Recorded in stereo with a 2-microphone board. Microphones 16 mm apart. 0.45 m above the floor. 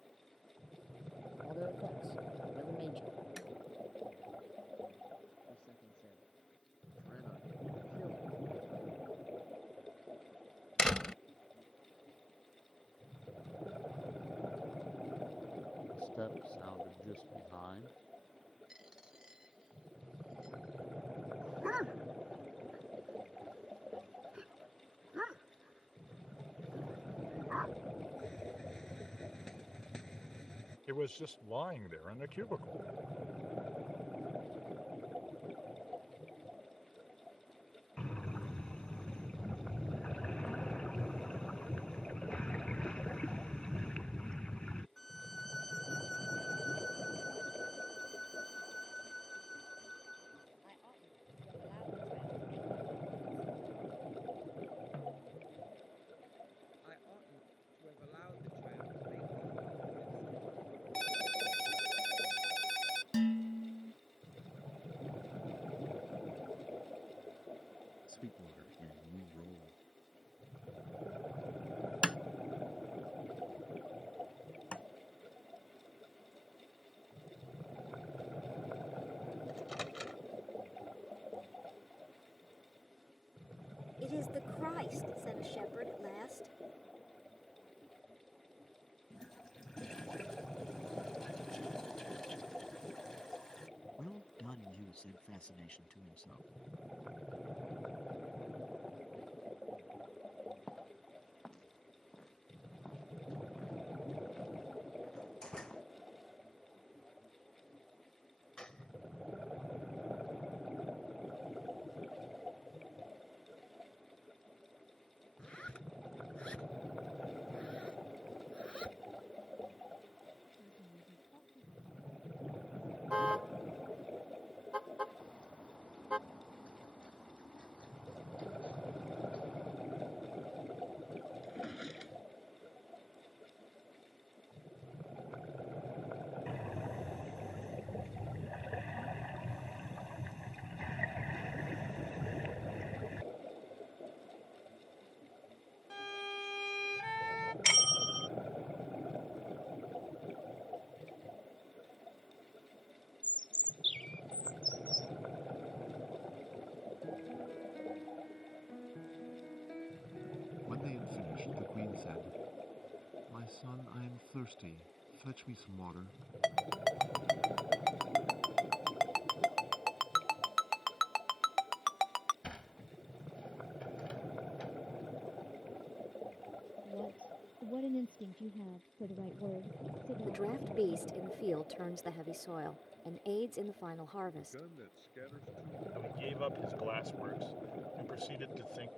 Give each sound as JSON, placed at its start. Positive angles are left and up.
{"t": 1.4, "sound": "a man speaking", "side_deg": -10}
{"t": 3.4, "sound": "tapping", "side_deg": -5}
{"t": 5.5, "sound": "a man speaking", "side_deg": 60}
{"t": 10.8, "sound": "a door slam", "side_deg": 50}
{"t": 15.9, "sound": "a man speaking", "side_deg": 75}
{"t": 18.7, "sound": "a dropped coin", "side_deg": -45}
{"t": 21.4, "sound": "a dog barking", "side_deg": -60}
{"t": 28.2, "sound": "a hiss", "side_deg": 30}
{"t": 30.9, "sound": "a man speaking", "side_deg": 40}
{"t": 38.0, "sound": "breathing", "side_deg": 85}
{"t": 45.0, "sound": "a violin", "side_deg": 15}
{"t": 50.6, "sound": "a woman speaking", "side_deg": -10}
{"t": 54.9, "sound": "a snare drum", "side_deg": 85}
{"t": 56.8, "sound": "a woman speaking", "side_deg": 85}
{"t": 60.9, "sound": "a ringtone", "side_deg": 30}
{"t": 63.1, "sound": "dishes clattering", "side_deg": 5}
{"t": 68.1, "sound": "a man speaking", "side_deg": -55}
{"t": 72.0, "sound": "tapping", "side_deg": -70}
{"t": 74.7, "sound": "tapping", "side_deg": 75}
{"t": 79.5, "sound": "a microwave", "side_deg": 40}
{"t": 84.0, "sound": "a woman speaking", "side_deg": -15}
{"t": 89.1, "sound": "a toilet flushing", "side_deg": 35}
{"t": 94.0, "sound": "a man speaking", "side_deg": 70}
{"t": 100.6, "sound": "footsteps", "side_deg": 50}
{"t": 105.1, "sound": "a door slam", "side_deg": 45}
{"t": 108.6, "sound": "a gunshot", "side_deg": 50}
{"t": 115.4, "sound": "a zipper", "side_deg": 80}
{"t": 120.3, "sound": "a woman speaking", "side_deg": 65}
{"t": 123.1, "sound": "a car horn", "side_deg": -65}
{"t": 125.2, "sound": "a bird", "side_deg": 85}
{"t": 131.4, "sound": "a drawer", "side_deg": -40}
{"t": 136.5, "sound": "breathing", "side_deg": -35}
{"t": 145.9, "sound": "a violin", "side_deg": 10}
{"t": 147.6, "sound": "a bell", "side_deg": -20}
{"t": 153.2, "sound": "a bird", "side_deg": 70}
{"t": 157.0, "sound": "a piano", "side_deg": 55}
{"t": 160.7, "sound": "a man speaking", "side_deg": -70}
{"t": 166.4, "sound": "a ringtone", "side_deg": 5}
{"t": 172.4, "sound": "a sliding door", "side_deg": 80}
{"t": 176.8, "sound": "a woman speaking", "side_deg": 75}
{"t": 180.3, "sound": "a woman speaking", "side_deg": 0}
{"t": 184.3, "sound": "a man speaking", "side_deg": -75}
{"t": 185.9, "sound": "a man speaking", "side_deg": 40}